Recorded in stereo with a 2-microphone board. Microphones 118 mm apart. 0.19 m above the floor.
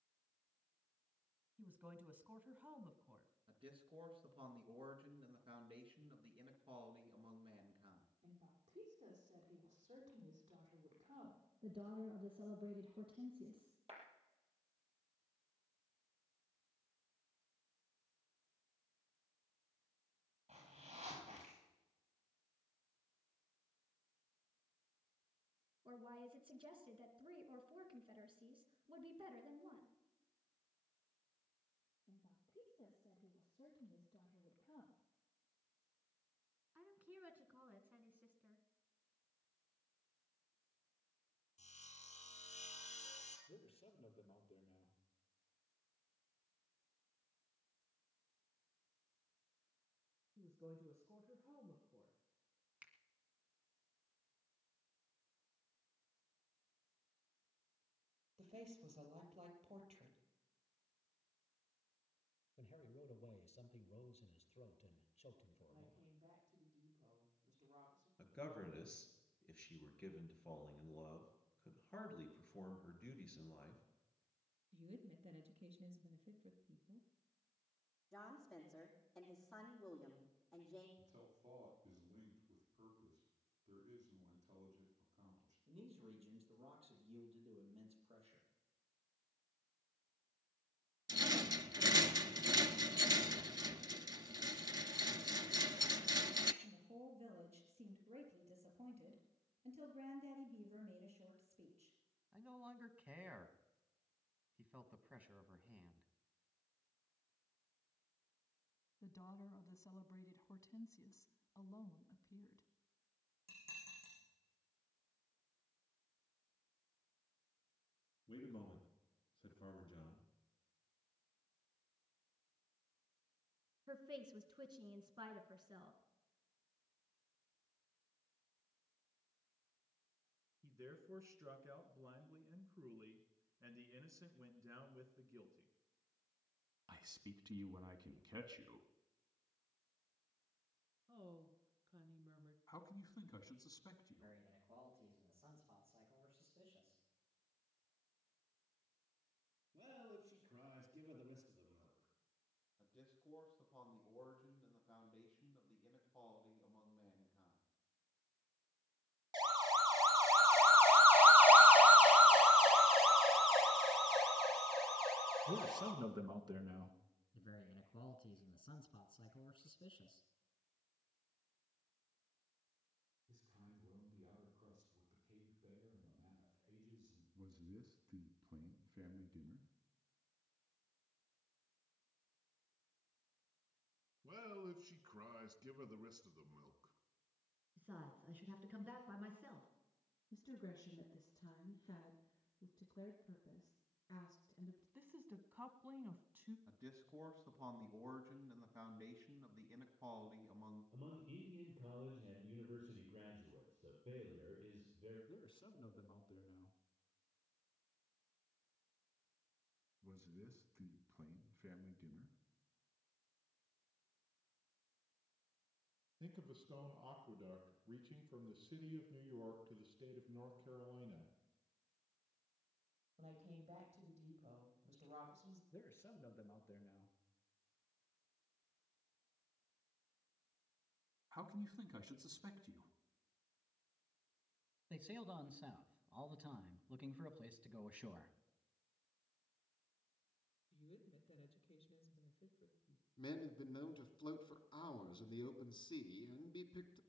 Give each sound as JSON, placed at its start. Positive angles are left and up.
{"t": 1.6, "sound": "a woman speaking", "side_deg": -15, "distance_m": 1.6}
{"t": 3.5, "sound": "a man speaking", "side_deg": -50, "distance_m": 2.5}
{"t": 8.2, "sound": "a woman speaking", "side_deg": -80, "distance_m": 7.0}
{"t": 11.6, "sound": "a woman speaking", "side_deg": -50, "distance_m": 2.5}
{"t": 13.9, "sound": "a clap", "side_deg": -60, "distance_m": 5.0}
{"t": 20.5, "sound": "a zipper", "side_deg": -80, "distance_m": 9.5}
{"t": 25.9, "sound": "a woman speaking", "side_deg": -50, "distance_m": 3.0}
{"t": 32.1, "sound": "a woman speaking", "side_deg": 35, "distance_m": 4.5}
{"t": 36.8, "sound": "a woman speaking", "side_deg": -15, "distance_m": 2.0}
{"t": 41.6, "sound": "sawing", "side_deg": 80, "distance_m": 3.0}
{"t": 43.5, "sound": "a man speaking", "side_deg": 55, "distance_m": 4.0}
{"t": 50.4, "sound": "a woman speaking", "side_deg": -25, "distance_m": 2.5}
{"t": 52.8, "sound": "a finger snap", "side_deg": -15, "distance_m": 1.6}
{"t": 58.4, "sound": "a woman speaking", "side_deg": -70, "distance_m": 4.5}
{"t": 62.6, "sound": "a man speaking", "side_deg": 70, "distance_m": 3.0}
{"t": 65.7, "sound": "a woman speaking", "side_deg": -80, "distance_m": 8.0}
{"t": 68.2, "sound": "a man speaking", "side_deg": 10, "distance_m": 4.0}
{"t": 74.7, "sound": "a woman speaking", "side_deg": -65, "distance_m": 2.0}
{"t": 78.1, "sound": "a woman speaking", "side_deg": 5, "distance_m": 10.0}
{"t": 81.0, "sound": "a man speaking", "side_deg": -80, "distance_m": 9.5}
{"t": 85.7, "sound": "a man speaking", "side_deg": -60, "distance_m": 6.0}
{"t": 91.1, "sound": "a rattle", "side_deg": -35, "distance_m": 0.7}
{"t": 96.6, "sound": "a woman speaking", "side_deg": -65, "distance_m": 4.0}
{"t": 102.3, "sound": "a man speaking", "side_deg": -15, "distance_m": 1.1}
{"t": 109.0, "sound": "a woman speaking", "side_deg": 30, "distance_m": 1.3}
{"t": 113.5, "sound": "dishes clattering", "side_deg": -60, "distance_m": 8.0}
{"t": 118.3, "sound": "a man speaking", "side_deg": 45, "distance_m": 2.5}
{"t": 123.9, "sound": "a woman speaking", "side_deg": -40, "distance_m": 1.9}
{"t": 130.6, "sound": "a man speaking", "side_deg": -25, "distance_m": 2.5}
{"t": 136.9, "sound": "a man speaking", "side_deg": -40, "distance_m": 1.4}
{"t": 141.1, "sound": "a woman speaking", "side_deg": -40, "distance_m": 2.0}
{"t": 142.7, "sound": "a man speaking", "side_deg": 30, "distance_m": 1.8}
{"t": 144.1, "sound": "a man speaking", "side_deg": -55, "distance_m": 10.0}
{"t": 149.7, "sound": "a man speaking", "side_deg": -70, "distance_m": 3.0}
{"t": 152.8, "sound": "a man speaking", "side_deg": 5, "distance_m": 5.0}
{"t": 159.3, "sound": "a siren", "side_deg": -35, "distance_m": 2.0}
{"t": 165.5, "sound": "a man speaking", "side_deg": -40, "distance_m": 2.0}
{"t": 167.3, "sound": "a man speaking", "side_deg": 50, "distance_m": 2.0}
{"t": 173.3, "sound": "a man speaking", "side_deg": -80, "distance_m": 8.0}
{"t": 177.3, "sound": "a man speaking", "side_deg": -40, "distance_m": 1.2}
{"t": 184.2, "sound": "a man speaking", "side_deg": -35, "distance_m": 2.0}
{"t": 187.8, "sound": "a woman speaking", "side_deg": -15, "distance_m": 2.5}
{"t": 190.3, "sound": "a woman speaking", "side_deg": 35, "distance_m": 2.0}
{"t": 194.9, "sound": "a woman speaking", "side_deg": -15, "distance_m": 1.1}
{"t": 196.7, "sound": "a man speaking", "side_deg": -25, "distance_m": 1.6}
{"t": 200.9, "sound": "a man speaking", "side_deg": -70, "distance_m": 4.0}
{"t": 205.3, "sound": "a man speaking", "side_deg": 50, "distance_m": 1.5}
{"t": 210.0, "sound": "a man speaking", "side_deg": -25, "distance_m": 2.0}
{"t": 216.2, "sound": "a man speaking", "side_deg": -45, "distance_m": 3.0}
{"t": 223.2, "sound": "a woman speaking", "side_deg": -80, "distance_m": 7.5}
{"t": 225.7, "sound": "a man speaking", "side_deg": 20, "distance_m": 2.5}
{"t": 231.3, "sound": "a man speaking", "side_deg": -35, "distance_m": 1.6}
{"t": 234.9, "sound": "a man speaking", "side_deg": -15, "distance_m": 1.0}
{"t": 240.7, "sound": "a woman speaking", "side_deg": 60, "distance_m": 3.0}
{"t": 243.2, "sound": "a man speaking", "side_deg": 45, "distance_m": 1.9}